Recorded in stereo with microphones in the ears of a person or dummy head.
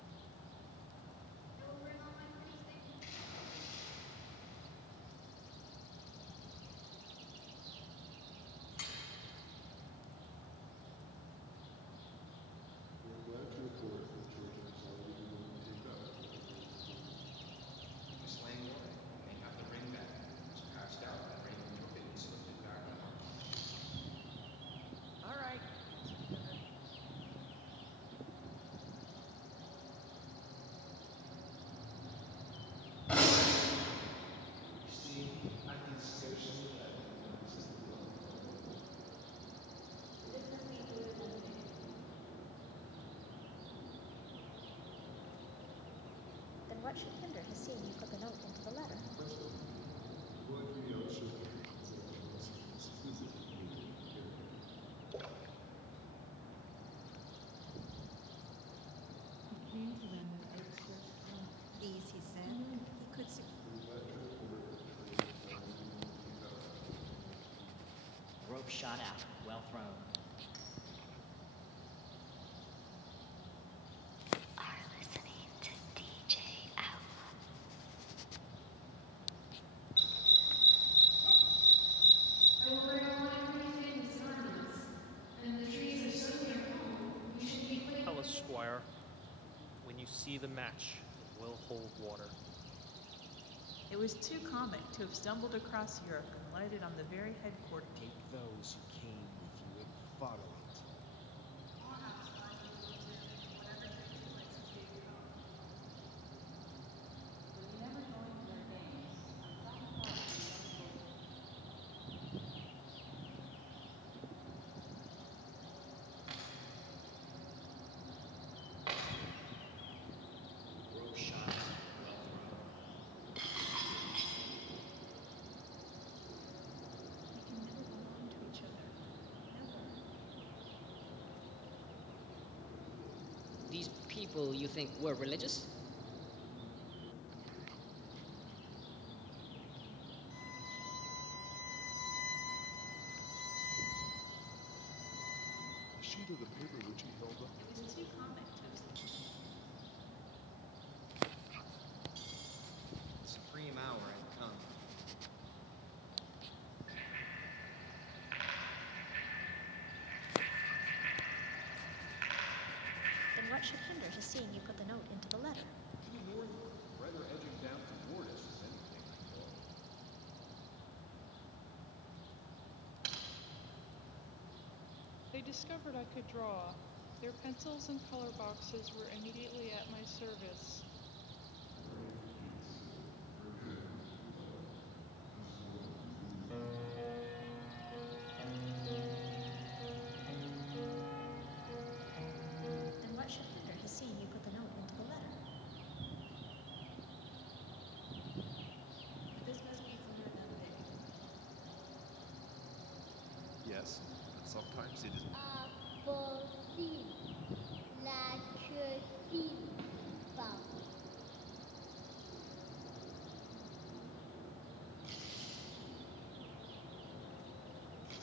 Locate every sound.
1.6 s a woman speaking: 65° left (ahead or behind), 5.5 m; by 2.9 s 80° left, 5 m
3.0 s a splash: 50° left (ahead or behind), 6 m
8.7 s dripping: 60° left (ahead or behind), 5 m
13.0 s a man speaking: 30° right (ahead or behind), 3 m
18.2 s a man speaking: 60° left (ahead or behind), 6 m
23.2 s scissors: 10° left (ahead or behind), 5.5 m
25.2 s a woman speaking: 15° right (ahead or behind), 1.6 m
31.7 s a pop: 5° left (ahead or behind), 7.5 m
34.8 s a man speaking: 5° right (ahead or behind), 7.5 m
40.2 s a woman speaking: 35° right (ahead or behind), 5 m
46.7 s a woman speaking: 15° left (ahead or behind), 1.3 m
48.8 s a man speaking: 75° right (ahead or behind), 4.5 m
55.1 s a splash: 5° right (ahead or behind), 1.2 m
59.5 s a woman speaking: 45° right (ahead or behind), 1.4 m
61.8 s a woman speaking: 75° right (ahead or behind), 0.8 m
63.6 s a man speaking: 5° left (ahead or behind), 8.5 m
68.4 s a man speaking: 5° left (ahead or behind), 2 m
70.5 s a clink: 20° left (ahead or behind), 2.5 m
74.6 s whispering: 10° right (ahead or behind), 1.3 m
80.0 s a dog barking: 10° left (ahead or behind), 3 m
82.6 s a woman speaking: 80° left, 10 m
88.1 s a man speaking: 5° right (ahead or behind), 0.5 m
93.9 s a woman speaking: 75° left (ahead or behind), 1.3 m
98.0 s a man speaking: 30° left (ahead or behind), 0.9 m
101.8 s a woman speaking: 75° right (ahead or behind), 7.5 m
107.5 s a woman speaking: 25° right (ahead or behind), 2.5 m
110.0 s a dropped coin: 25° right (ahead or behind), 7 m
116.3 s breaking glass: 25° right (ahead or behind), 9.5 m
120.9 s a man speaking: 60° right (ahead or behind), 4 m
123.4 s dishes clattering: 5° right (ahead or behind), 8.5 m
127.3 s a woman speaking: 60° right (ahead or behind), 2.5 m
133.7 s a man speaking: centre (ahead or behind), 1.0 m
140.3 s a violin: 75° left (ahead or behind), 4 m
145.9 s a man speaking: 40° left (ahead or behind), 1.0 m
147.6 s a woman speaking: 65° left (ahead or behind), 4 m
148.9 s cutlery clinking: 40° right (ahead or behind), 4 m
153.2 s a man speaking: 70° right (ahead or behind), 1.7 m
156.9 s a bicycle bell: 45° right (ahead or behind), 6.5 m
163.4 s a woman speaking: 85° right, 0.9 m
166.1 s a man speaking: 50° left (ahead or behind), 1.8 m
173.0 s typing on a keyboard: 55° right (ahead or behind), 2 m
175.3 s a woman speaking: 40° left (ahead or behind), 0.7 m
181.7 s a man speaking: 90° left, 9.5 m
186.5 s a piano: 5° left (ahead or behind), 3.5 m
193.0 s a woman speaking: 85° left, 1.7 m
199.3 s a woman speaking: 75° left (ahead or behind), 3 m
203.6 s a man speaking: 60° right (ahead or behind), 1.0 m
205.3 s singing: 15° right (ahead or behind), 1.1 m
209.8 s a snare drum: 35° right (ahead or behind), 2.5 m
215.0 s cutlery clinking: 15° right (ahead or behind), 9 m